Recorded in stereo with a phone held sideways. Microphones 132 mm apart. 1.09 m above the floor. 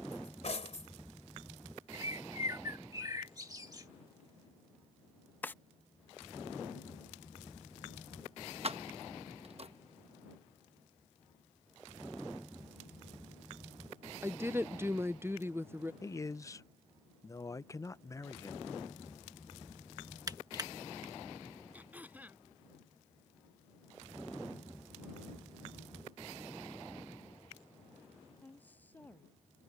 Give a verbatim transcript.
I didn't do my duty with the re- He is. No, I cannot marry him. I'm sorry.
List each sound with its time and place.
0.1 s cutlery clinking: 60° left (ahead or behind)
1.9 s a bird: 30° right (ahead or behind)
5.4 s a drawer: 15° left (ahead or behind)
8.6 s keys jangling: 50° right (ahead or behind)
14.2 s a woman speaking: 20° right (ahead or behind)
16.0 s a man speaking: 25° left (ahead or behind)
20.3 s crushing: 30° right (ahead or behind)
21.7 s throat clearing: 15° right (ahead or behind)
28.4 s a woman speaking: 10° left (ahead or behind)